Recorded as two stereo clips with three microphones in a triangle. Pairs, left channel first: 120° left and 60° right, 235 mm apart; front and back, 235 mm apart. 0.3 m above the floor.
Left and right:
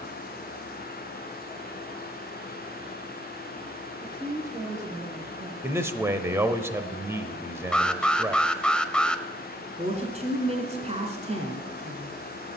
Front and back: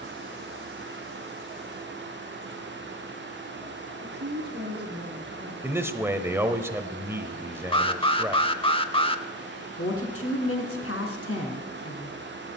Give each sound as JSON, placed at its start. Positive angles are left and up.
{"t": 4.0, "sound": "a woman speaking", "azimuth_deg": -135, "distance_m": 6.5}
{"t": 5.6, "sound": "a man speaking", "azimuth_deg": -120, "distance_m": 0.9}
{"t": 7.7, "sound": "an alarm", "azimuth_deg": 40, "distance_m": 0.6}
{"t": 9.8, "sound": "a woman speaking", "azimuth_deg": 0, "distance_m": 2.5}